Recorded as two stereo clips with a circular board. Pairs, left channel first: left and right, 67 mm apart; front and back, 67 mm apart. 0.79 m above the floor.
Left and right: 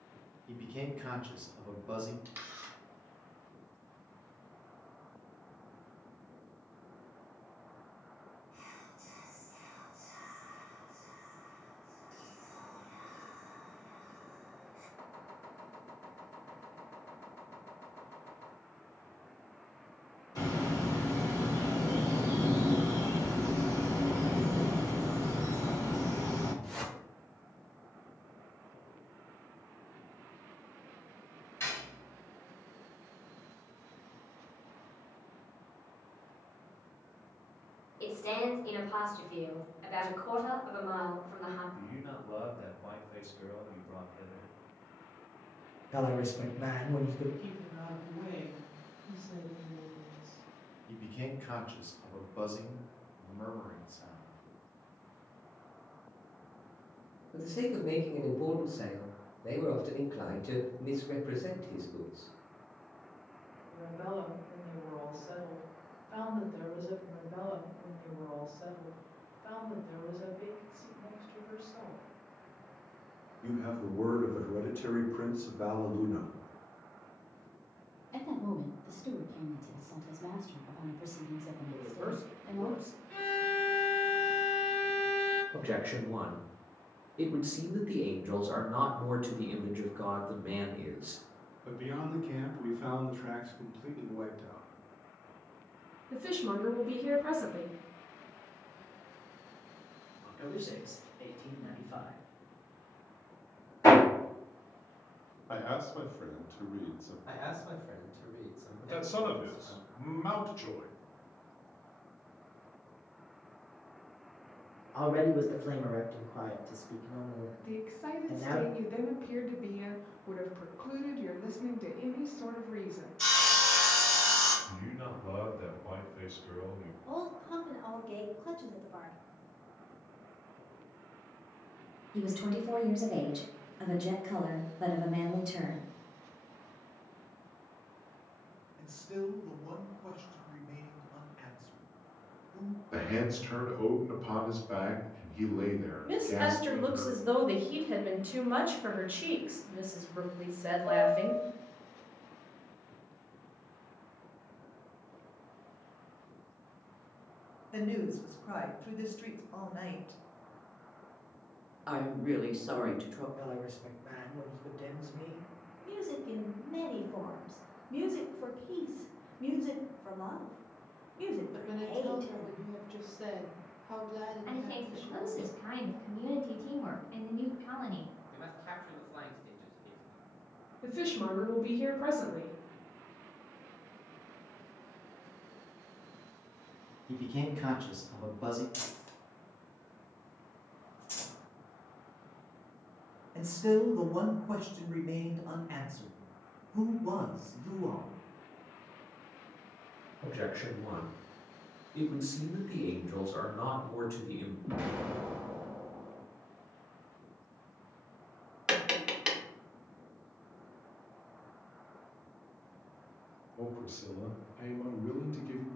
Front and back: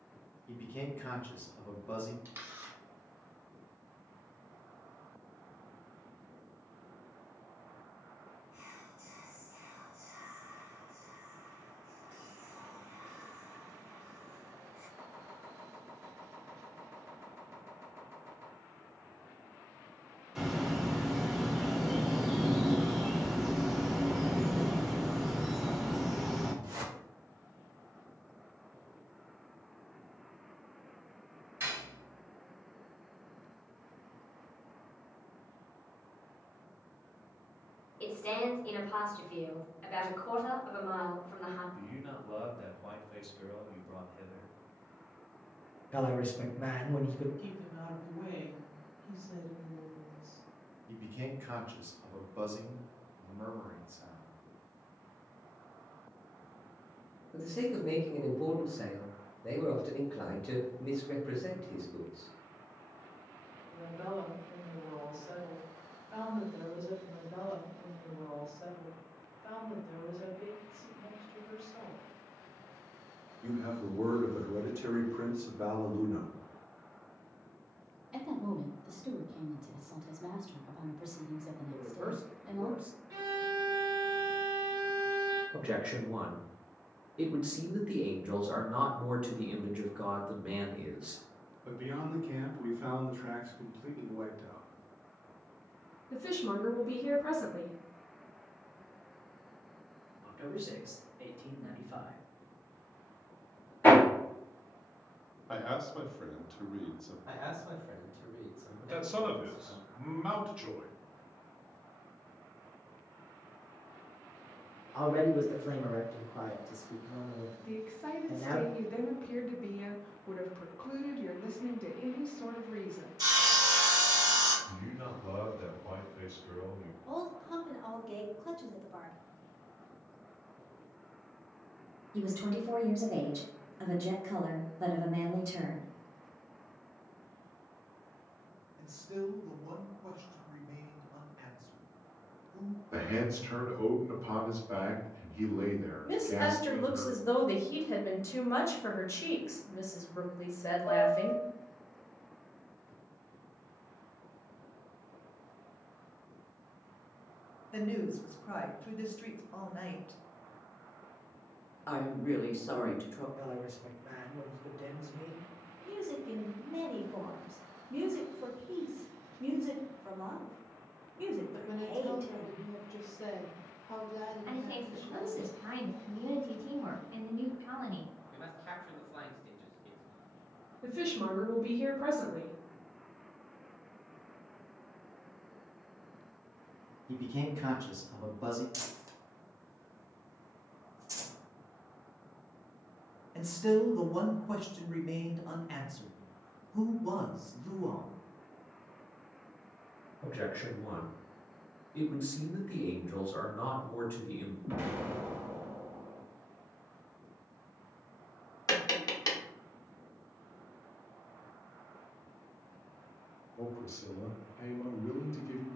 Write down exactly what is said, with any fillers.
He became conscious of a buzzing It stands in a pasture field, about a quarter of a mile from the hut. Do you not love that white-faced girl you brought hither? Shall I respect man when he could keep him out of the way? He said in your voice. He became conscious of a buzzing, murmuring sound. For the sake of making an important sale, they were often inclined to misrepresent his goods. Arabella, when they were all settled, found that there was a Arabella, when they were all settled, found that there was a vacancy next to herself. You have the word of the hereditary prince of Valleluna. At that moment, the steward came in to consult his master upon the proceedings of the next day. And course. Objection one. It would seem that the angels are not more to the image of God than man is. But beyond the camp, we found the tracks completely wiped out. The fishmonger will be here presently. October sixth, eighteen ninety-five. I asked my friend to read some... I asked my friend to read some... That son of his, Mountjoy. Already was the flame erect and quiet, to speak no more. The excited now... state you then appeared to be in would have precluded your listening to any sort of reason. Do you not love that white-faced girl you... Old Pumpin' Aldgate clutches at the bargain. He was twenty-four years of age, of a jet color, but of a manly turn. And still the one question remained unanswered. Who... The hands turned Odin upon his back, and he lay there. Miss Esther looks as though the heat had been too much for her cheeks, Missus Brookley said, laughing. The news was cried through the streets all night. I am really sorry to trouble. Shall I respect man when he condemns me? Music in many forms. Music for peace. Music for love. Music for when hate. When I tell her what you have just said, how glad and, and it takes the closest kind of community teamwork in the new colony. We must capture the flying stages, Kate. The fishmonger will be here presently. He became conscious of a buzzing... And still the one question remained unanswered. Who was Luon? Objection one. It would seem that the angels are not more to the image. Oh, Priscilla, I am unwilling to give you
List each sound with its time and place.
0.5 s a man speaking: 35° right, 0.7 m
2.2 s a camera shutter: 135° right, 1.0 m
8.5 s whispering: 140° left, 1.7 m
15.0 s chopping: 135° left, 1.5 m
20.4 s a bird: 100° left, 1.2 m
26.6 s a whoosh: 170° left, 1.1 m
31.6 s cutlery clinking: 135° left, 1.8 m
38.0 s a woman speaking: 65° left, 1.6 m
41.7 s a man speaking: 85° left, 0.9 m
45.9 s a man speaking: 60° left, 0.6 m
47.4 s a woman speaking: 30° left, 1.5 m
50.9 s a man speaking: 140° left, 0.7 m
57.3 s a man speaking: 65° left, 0.6 m
63.7 s a woman speaking: 135° left, 1.7 m
67.0 s a woman speaking: 65° left, 1.0 m
73.4 s a man speaking: 140° left, 1.3 m
78.1 s a woman speaking: 105° left, 1.2 m
81.7 s a man speaking: 130° right, 0.6 m
83.1 s a violin: 155° left, 0.6 m
85.5 s a man speaking: 125° right, 0.6 m
91.7 s a man speaking: 160° right, 0.8 m
96.1 s a woman speaking: 20° right, 1.3 m
100.2 s a man speaking: 135° left, 1.5 m
103.8 s hammering: 60° left, 1.5 m
105.5 s a man speaking: 80° left, 0.6 m
107.3 s a man speaking: 135° left, 1.7 m
108.8 s a man speaking: 110° left, 0.7 m
114.9 s a man speaking: 35° left, 1.5 m
117.6 s a woman speaking: 50° left, 0.5 m
123.2 s sawing: 165° left, 0.9 m
124.7 s a man speaking: 140° left, 1.7 m
127.1 s a woman speaking: 90° left, 0.8 m
132.1 s a woman speaking: 165° right, 0.5 m
138.8 s a man speaking: 165° left, 0.8 m
142.9 s a man speaking: 175° left, 1.1 m
146.1 s a woman speaking: 35° right, 0.6 m
150.9 s a piano: 40° left, 0.8 m
157.7 s a woman speaking: 50° left, 0.5 m
161.9 s a woman speaking: 20° right, 0.6 m
163.4 s a man speaking: 155° left, 1.2 m
165.8 s a woman speaking: 155° left, 1.1 m
171.5 s a woman speaking: 10° right, 0.8 m
174.4 s a woman speaking: 135° left, 2.0 m
178.3 s a man speaking: 75° left, 0.8 m
180.8 s a woman speaking: 130° left, 0.8 m
187.1 s a man speaking: 165° right, 1.4 m
188.7 s crumpling: 145° left, 0.6 m
193.3 s a man speaking: 90° right, 0.8 m
200.2 s a man speaking: 55° left, 1.9 m
204.6 s an explosion: 145° right, 0.6 m
208.7 s tapping: 15° right, 0.5 m
213.6 s a man speaking: 35° left, 0.7 m